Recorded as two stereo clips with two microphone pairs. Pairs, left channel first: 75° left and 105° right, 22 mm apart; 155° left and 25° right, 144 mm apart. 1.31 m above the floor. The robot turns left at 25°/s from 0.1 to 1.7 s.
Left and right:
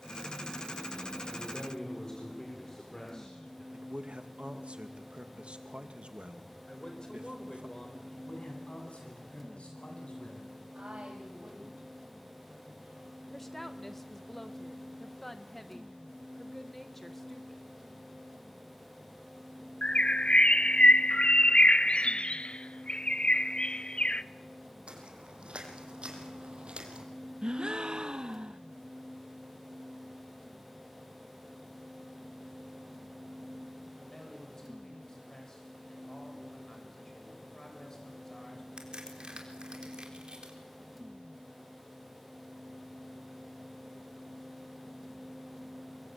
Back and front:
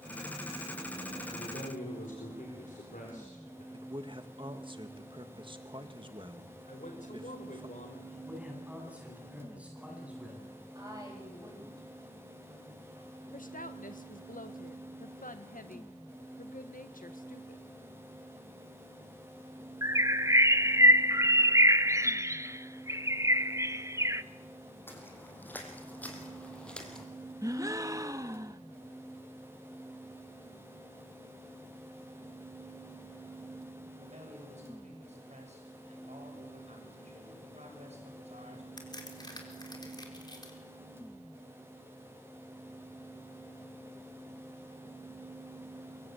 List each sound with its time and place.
1.3 s a man speaking: 145° left, 4.5 m; by 3.6 s 135° left, 4.5 m
3.7 s a man speaking: 80° right, 1.9 m
6.7 s a man speaking: 130° left, 4.5 m
8.1 s a man speaking: 55° left, 9 m
10.8 s a woman speaking: 95° right, 6 m
13.3 s a woman speaking: 155° left, 1.4 m
19.8 s a bird: 45° left, 0.6 m
24.9 s footsteps: 135° right, 4.5 m; by 27.1 s 125° right, 2.5 m
27.4 s a gasp: 90° right, 0.8 m
33.9 s a man speaking: 10° left, 7 m
38.8 s a crack: 150° right, 4 m